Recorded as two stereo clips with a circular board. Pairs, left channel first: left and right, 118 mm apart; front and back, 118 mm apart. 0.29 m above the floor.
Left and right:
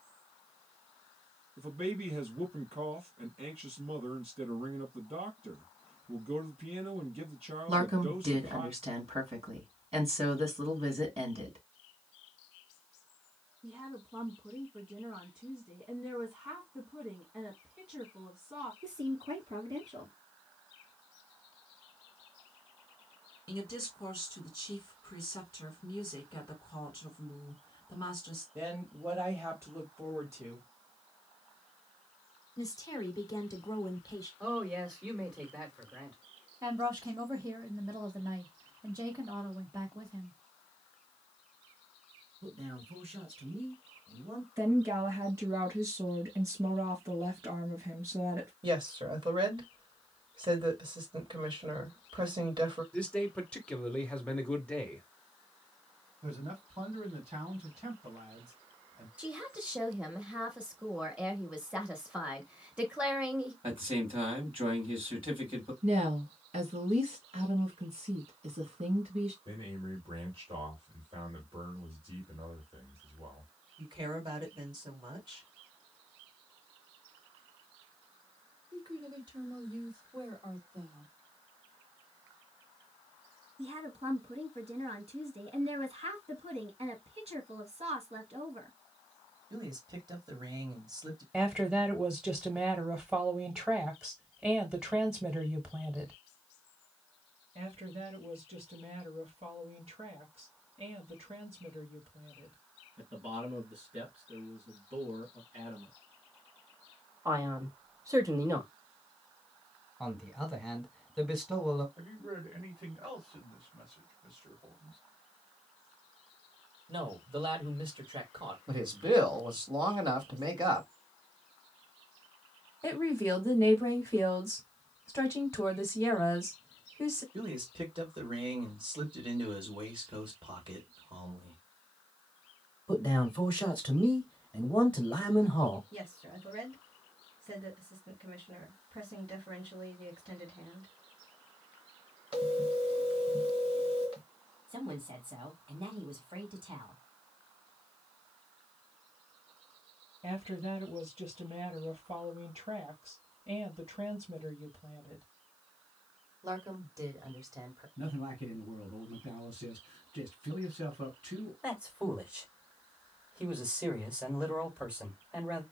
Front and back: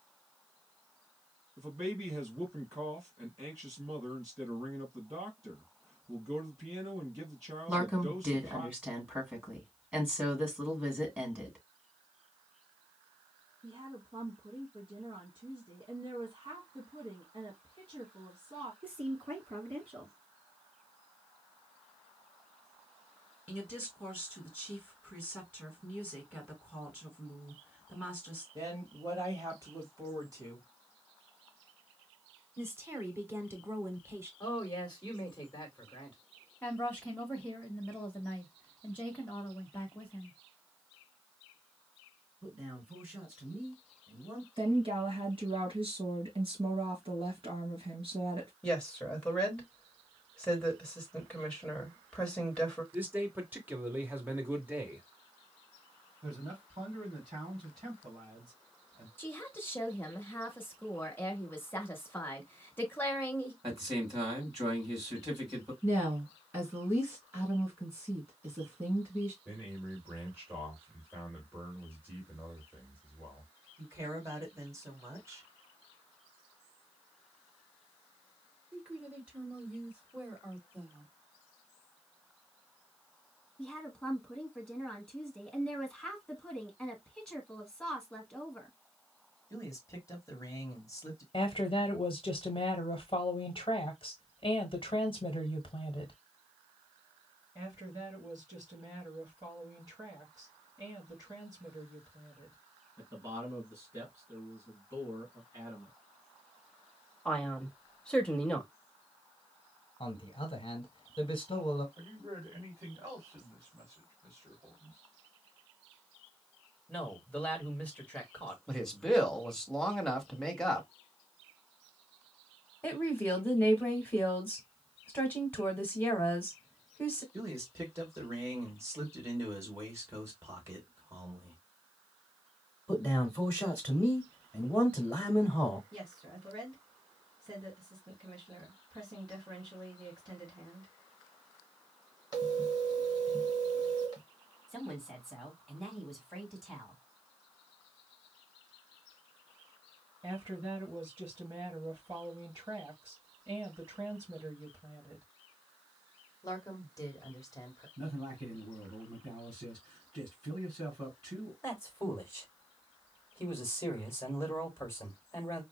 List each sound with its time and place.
1.6 s a man speaking: 125° right, 3 m
7.7 s a woman speaking: 105° right, 2.5 m
13.6 s a woman speaking: 150° right, 1.8 m
18.8 s a woman speaking: 140° right, 3.5 m
23.5 s a woman speaking: 80° left, 1.6 m
28.6 s a woman speaking: 145° right, 1.7 m
32.6 s a woman speaking: 125° left, 1.1 m
34.4 s a man speaking: 45° right, 1.5 m
36.6 s a woman speaking: 60° right, 1.1 m
42.4 s a man speaking: 110° right, 3 m
44.6 s a woman speaking: 150° right, 2 m
48.6 s a woman speaking: 75° right, 1.4 m
52.9 s a man speaking: 150° left, 0.9 m
56.2 s a man speaking: 130° right, 3 m
59.2 s a woman speaking: 30° right, 0.9 m
63.6 s a man speaking: 125° right, 3.5 m
65.8 s a woman speaking: 115° right, 3 m
69.5 s a man speaking: 105° right, 2.0 m
73.8 s a woman speaking: 125° right, 1.7 m
78.7 s a woman speaking: 105° right, 1.7 m
83.6 s a woman speaking: 80° right, 1.5 m
89.5 s a man speaking: 50° right, 1.3 m
91.3 s a woman speaking: 10° right, 1.2 m
97.5 s a woman speaking: 120° right, 3.5 m
103.0 s a man speaking: 115° right, 3 m
107.2 s a man speaking: 75° right, 0.9 m
110.0 s a man speaking: 5° right, 1.4 m
112.0 s a man speaking: 125° right, 2 m
116.9 s a man speaking: 75° right, 1.3 m
118.7 s a man speaking: 80° right, 1.1 m
122.8 s a woman speaking: 60° left, 1.2 m
127.3 s a man speaking: 120° right, 2.5 m
132.9 s a man speaking: 50° left, 1.2 m
135.9 s a woman speaking: 135° right, 3 m
142.3 s a phone ringing: 130° right, 2 m
144.7 s a woman speaking: 90° right, 1.8 m
150.2 s a woman speaking: 125° right, 3.5 m
156.4 s a woman speaking: 45° right, 1.1 m
158.0 s a man speaking: 130° right, 2.5 m
161.6 s a man speaking: 25° right, 1.5 m